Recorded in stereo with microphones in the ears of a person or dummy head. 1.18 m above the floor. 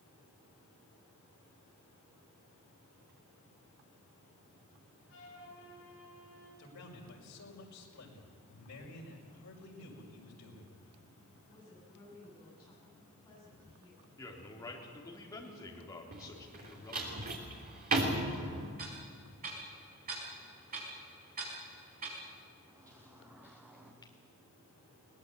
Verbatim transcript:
Surrounded by so much splendor, Marion had hardly knew what he was doing. Was it really a little child? Pleasant to hear. You have no right to believe anything about such an irrelevant thing.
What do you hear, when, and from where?
5.1 s a flute: 70° left (ahead or behind), 7.5 m
6.6 s a man speaking: 80° left, 5 m
11.5 s a woman speaking: 15° left (ahead or behind), 9.5 m
14.2 s a man speaking: 15° left (ahead or behind), 3.5 m
16.1 s a door slam: 50° right (ahead or behind), 3 m
18.8 s ticking: 50° right (ahead or behind), 5.5 m
22.7 s footsteps: 20° right (ahead or behind), 3 m; by 23.9 s 5° right (ahead or behind), 3.5 m
24.0 s a finger snap: 20° left (ahead or behind), 2.5 m